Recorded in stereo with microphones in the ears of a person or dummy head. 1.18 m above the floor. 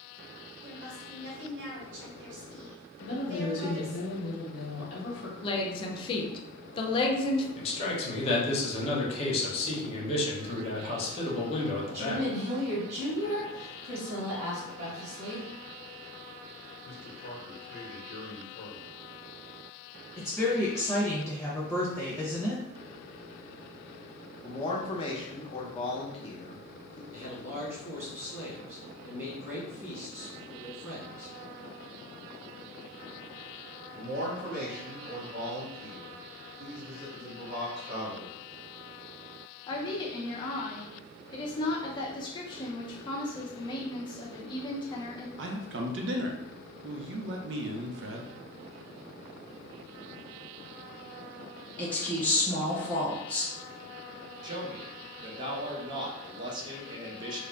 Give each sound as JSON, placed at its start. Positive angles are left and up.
{"t": 0.6, "sound": "a woman speaking", "side_deg": -65, "distance_m": 1.2}
{"t": 3.0, "sound": "a woman speaking", "side_deg": 60, "distance_m": 0.8}
{"t": 5.4, "sound": "a woman speaking", "side_deg": 30, "distance_m": 0.6}
{"t": 7.6, "sound": "a man speaking", "side_deg": 35, "distance_m": 0.9}
{"t": 11.9, "sound": "a woman speaking", "side_deg": -35, "distance_m": 1.4}
{"t": 16.9, "sound": "a man speaking", "side_deg": 60, "distance_m": 0.9}
{"t": 20.2, "sound": "a woman speaking", "side_deg": 0, "distance_m": 0.8}
{"t": 24.4, "sound": "a man speaking", "side_deg": 30, "distance_m": 0.6}
{"t": 27.1, "sound": "a man speaking", "side_deg": -15, "distance_m": 1.3}
{"t": 33.9, "sound": "a man speaking", "side_deg": -55, "distance_m": 1.3}
{"t": 39.7, "sound": "a woman speaking", "side_deg": 25, "distance_m": 0.5}
{"t": 45.4, "sound": "a man speaking", "side_deg": -60, "distance_m": 0.5}
{"t": 51.8, "sound": "a woman speaking", "side_deg": 10, "distance_m": 0.9}
{"t": 54.4, "sound": "a man speaking", "side_deg": -25, "distance_m": 0.6}